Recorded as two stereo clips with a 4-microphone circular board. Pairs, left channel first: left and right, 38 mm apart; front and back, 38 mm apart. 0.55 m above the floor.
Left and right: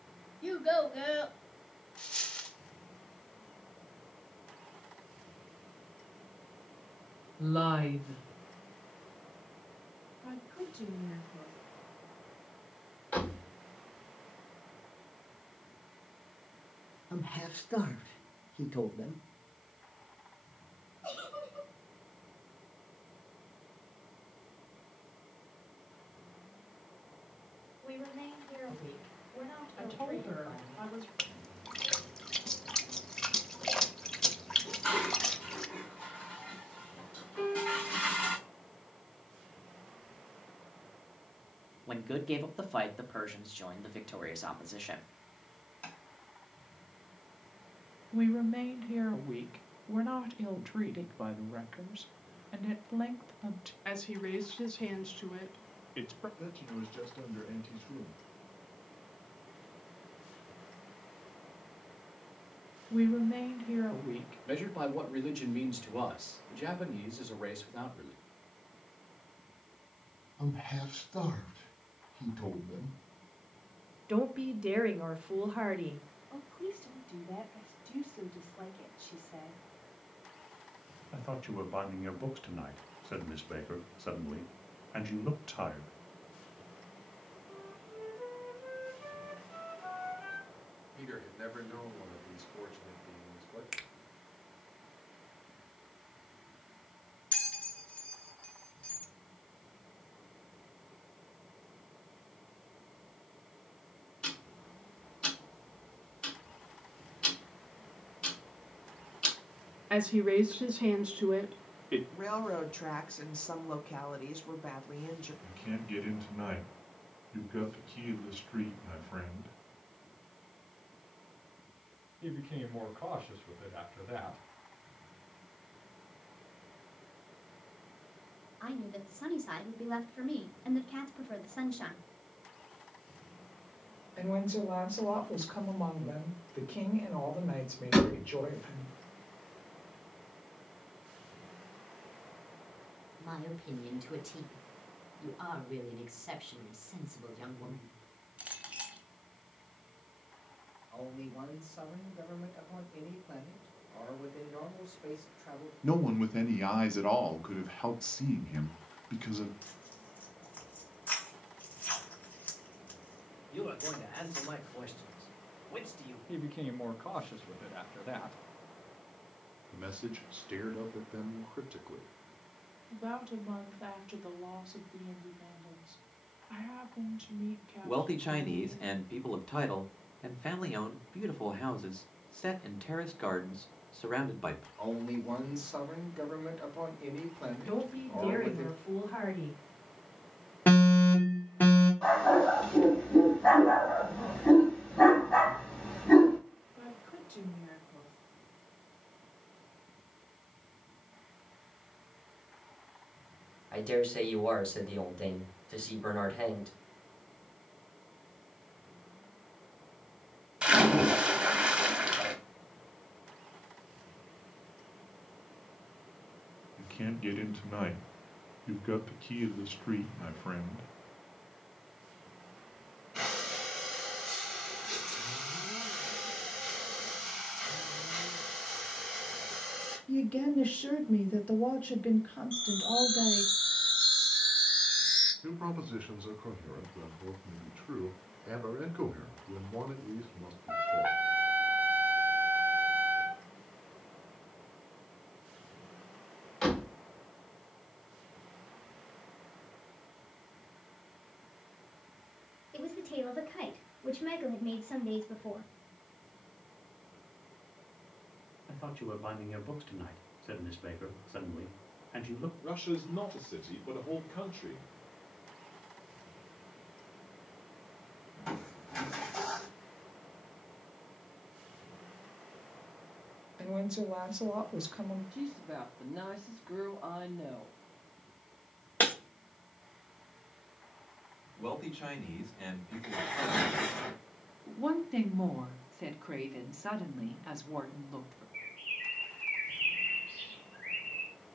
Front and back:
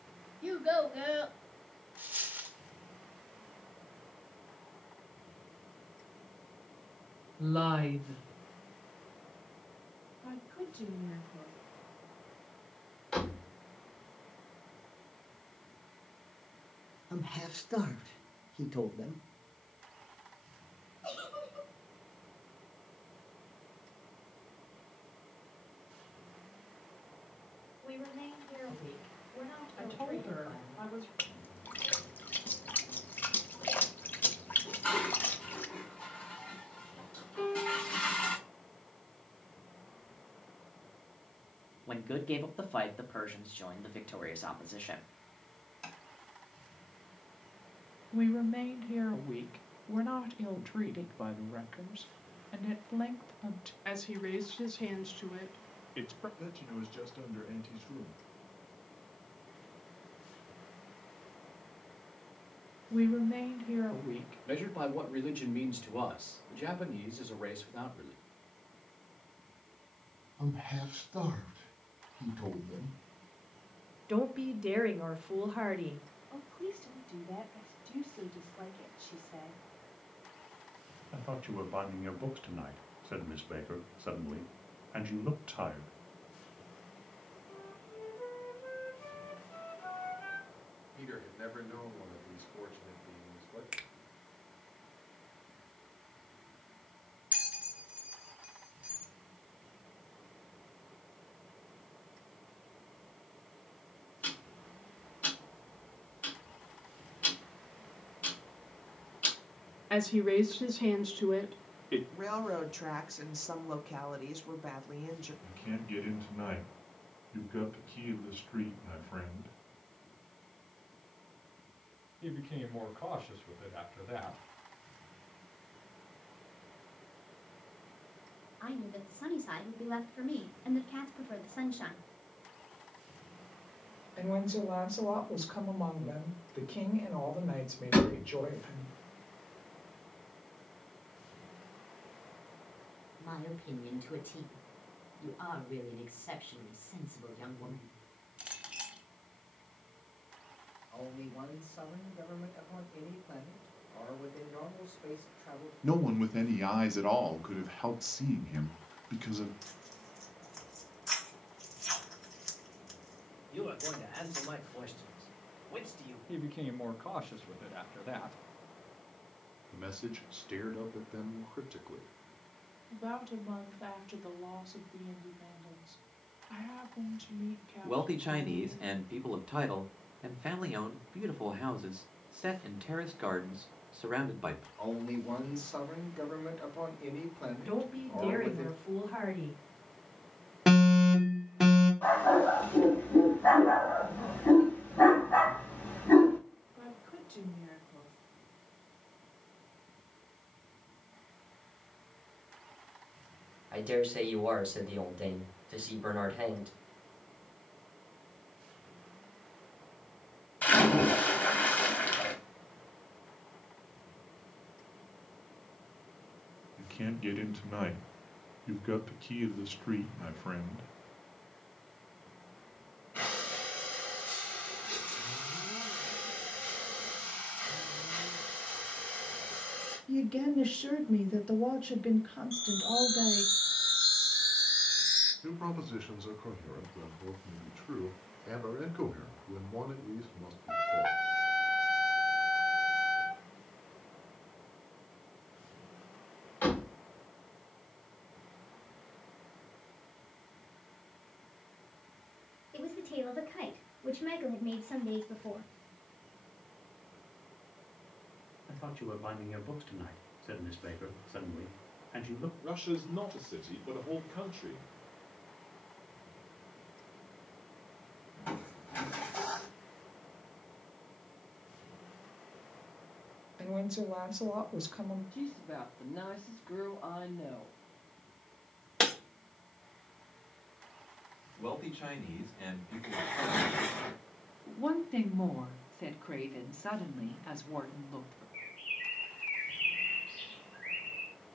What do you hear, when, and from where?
0.4 s a child speaking: 150° left, 0.8 m
2.0 s a dropped coin: 150° left, 0.8 m
7.4 s a woman speaking: 170° right, 1.0 m
10.2 s a woman speaking: 35° left, 2 m
13.1 s a door slam: 65° left, 1.6 m
17.1 s a man speaking: 70° left, 0.9 m
21.0 s a giggle: 60° left, 2.5 m
27.8 s a woman speaking: 55° left, 2.5 m
29.8 s a woman speaking: 35° left, 2.5 m
31.2 s a splash: 15° left, 0.5 m
34.7 s dishes clattering: 45° left, 2.5 m
37.4 s a piano: 45° left, 2.5 m
41.9 s a man speaking: 10° left, 0.9 m
45.8 s tapping: 70° left, 1.5 m
48.1 s a woman speaking: 35° right, 0.6 m
53.9 s a woman speaking: 55° left, 0.6 m
56.4 s a man speaking: 65° left, 1.5 m
62.9 s a woman speaking: 10° left, 0.9 m
64.5 s a man speaking: 15° left, 1.6 m
70.4 s a man speaking: 140° left, 1.5 m
74.1 s a woman speaking: 130° right, 0.7 m
76.3 s a woman speaking: 50° left, 2.5 m
81.1 s a man speaking: 175° left, 0.9 m
87.5 s a flute: 10° left, 1.1 m
91.0 s a man speaking: 15° left, 2 m
93.7 s a finger snap: 170° right, 0.6 m
97.3 s a bell: 140° left, 0.7 m
104.2 s ticking: 30° left, 1.2 m
109.9 s a woman speaking: 80° right, 0.6 m
112.1 s a woman speaking: 95° left, 0.6 m
115.4 s a man speaking: 10° left, 1.9 m
122.2 s a man speaking: 90° right, 1.3 m
128.6 s a woman speaking: 25° left, 1.1 m
134.2 s a woman speaking: 55° left, 2 m
137.9 s a door slam: 10° left, 2.5 m
143.2 s a woman speaking: 10° right, 1.3 m
148.4 s a clink: 135° right, 0.7 m
150.9 s a man speaking: 25° left, 2.5 m
155.8 s a man speaking: 115° left, 0.7 m
159.6 s tearing paper: 80° left, 1.2 m
163.5 s a man speaking: 55° left, 2 m
166.3 s a man speaking: 75° left, 0.6 m
169.7 s a man speaking: 130° right, 0.9 m
172.9 s a woman speaking: 110° right, 1.0 m
177.8 s a man speaking: 140° left, 0.8 m
184.8 s a man speaking: 30° right, 1.3 m
187.7 s a woman speaking: 95° left, 1.5 m
190.7 s an alarm: 100° left, 1.0 m
192.0 s a dog barking: 25° left, 1.6 m
196.7 s a woman speaking: 50° left, 2.5 m
203.7 s a man speaking: 140° left, 1.5 m
210.6 s a splash: 30° right, 0.9 m
216.8 s a man speaking: 85° left, 0.6 m
223.1 s breathing: 15° left, 1.8 m
230.1 s a woman speaking: 55° left, 1.3 m
232.5 s a chime: 60° left, 1.5 m
235.4 s a man speaking: 115° right, 1.1 m
240.7 s a trumpet: 95° right, 1.1 m
246.6 s a door slam: 15° left, 1.4 m
252.7 s a woman speaking: 10° left, 2.5 m
258.7 s a man speaking: 50° left, 1.8 m
262.6 s a man speaking: 120° left, 1.0 m
268.4 s crushing: 25° left, 3 m
273.6 s a woman speaking: 135° right, 0.8 m
275.3 s a woman speaking: 10° right, 0.7 m
279.0 s breaking glass: 70° left, 1.3 m
281.6 s a man speaking: 15° left, 1.9 m
282.9 s tearing paper: 30° left, 2.5 m
284.7 s a woman speaking: 15° right, 0.9 m
288.5 s a bird: 60° left, 2 m